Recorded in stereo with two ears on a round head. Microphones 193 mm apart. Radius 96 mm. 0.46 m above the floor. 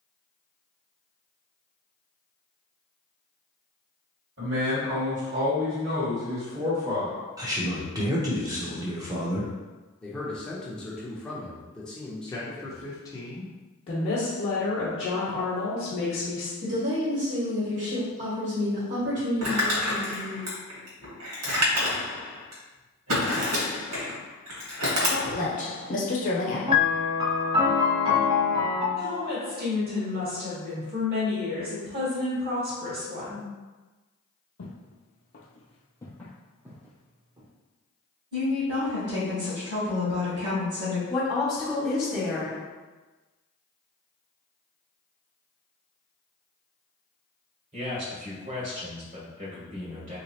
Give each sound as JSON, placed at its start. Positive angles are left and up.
{"t": 4.4, "sound": "a man speaking", "side_deg": -55, "distance_m": 1.6}
{"t": 7.4, "sound": "a man speaking", "side_deg": -15, "distance_m": 0.7}
{"t": 10.0, "sound": "a man speaking", "side_deg": 5, "distance_m": 0.7}
{"t": 12.3, "sound": "a man speaking", "side_deg": 15, "distance_m": 0.7}
{"t": 13.9, "sound": "a woman speaking", "side_deg": 30, "distance_m": 1.0}
{"t": 16.6, "sound": "a woman speaking", "side_deg": -60, "distance_m": 1.8}
{"t": 19.4, "sound": "crumpling", "side_deg": -75, "distance_m": 1.4}
{"t": 25.1, "sound": "a woman speaking", "side_deg": 35, "distance_m": 1.1}
{"t": 26.7, "sound": "a piano", "side_deg": -25, "distance_m": 0.7}
{"t": 29.0, "sound": "a woman speaking", "side_deg": -45, "distance_m": 1.3}
{"t": 34.6, "sound": "footsteps", "side_deg": 65, "distance_m": 0.9}
{"t": 38.3, "sound": "a woman speaking", "side_deg": -50, "distance_m": 1.7}
{"t": 41.1, "sound": "a woman speaking", "side_deg": 5, "distance_m": 1.1}
{"t": 47.7, "sound": "a man speaking", "side_deg": -35, "distance_m": 1.6}